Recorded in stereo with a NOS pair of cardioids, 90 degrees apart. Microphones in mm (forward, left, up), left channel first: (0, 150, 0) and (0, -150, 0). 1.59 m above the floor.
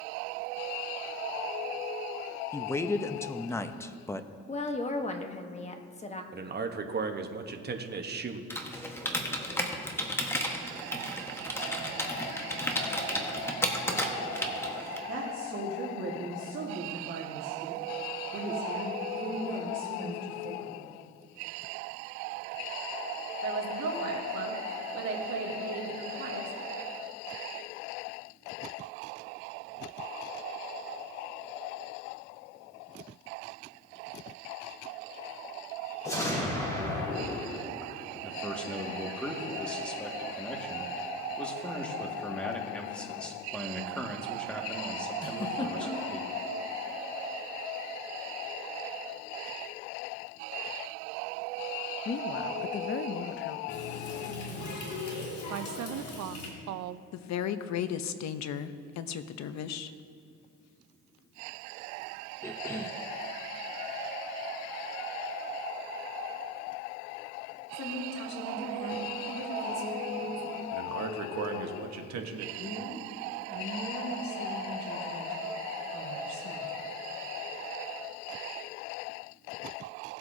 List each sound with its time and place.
2.5 s a man speaking: 10° left, 0.7 m
4.5 s a woman speaking: 20° left, 1.1 m
6.3 s a man speaking: 35° right, 1.0 m
8.5 s typing on a keyboard: 10° left, 1.3 m
15.1 s a woman speaking: 40° right, 1.6 m
19.1 s a woman speaking: 40° right, 3 m
23.4 s a woman speaking: 55° right, 2.5 m
36.0 s an explosion: 10° left, 4 m
38.2 s a man speaking: 5° left, 1.8 m
45.2 s a giggle: 15° left, 1.2 m
52.0 s a woman speaking: 40° left, 0.6 m
53.7 s a running tap: 55° left, 2.5 m
55.5 s a woman speaking: 65° right, 0.5 m
57.1 s a woman speaking: 65° left, 0.7 m
62.4 s a cough: 10° left, 0.6 m
67.7 s a woman speaking: 60° left, 2.5 m
70.7 s a man speaking: 65° right, 1.3 m
72.6 s a woman speaking: 65° left, 2.5 m